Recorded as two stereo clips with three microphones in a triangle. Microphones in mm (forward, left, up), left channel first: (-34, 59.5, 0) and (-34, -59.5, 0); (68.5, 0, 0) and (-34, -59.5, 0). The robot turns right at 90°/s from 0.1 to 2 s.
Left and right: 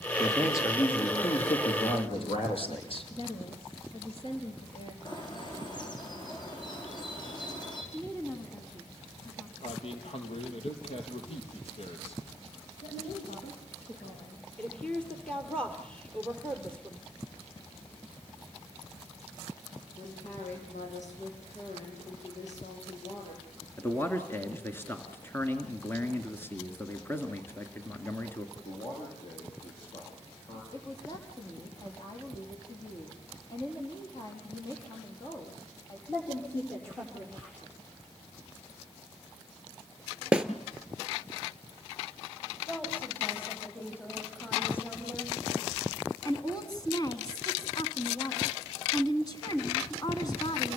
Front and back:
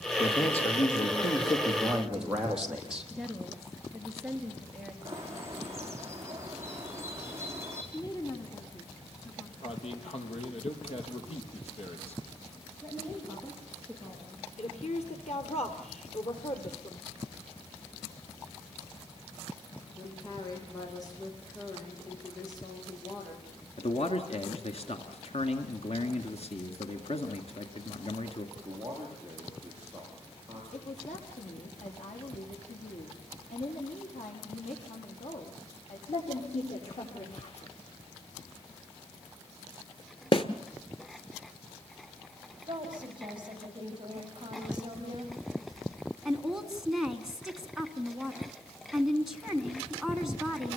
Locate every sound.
0.2 s a man speaking: 35° right, 6 m; by 3.1 s 125° left, 6 m
3.1 s a woman speaking: 120° left, 4 m
5.0 s a bird: 145° left, 4.5 m
7.9 s a woman speaking: 35° left, 1.8 m
9.6 s a man speaking: 55° left, 4.5 m
12.8 s a woman speaking: 110° left, 6.5 m
14.6 s a woman speaking: 10° left, 3.5 m
20.0 s a woman speaking: 90° left, 9 m
23.8 s a man speaking: 20° left, 2 m
28.6 s a man speaking: 130° left, 8.5 m
30.7 s a woman speaking: 30° left, 6 m
36.1 s a woman speaking: 15° left, 6.5 m
40.3 s a snare drum: 10° right, 1.4 m
42.7 s a woman speaking: 165° left, 8.5 m
46.2 s a woman speaking: 125° left, 1.9 m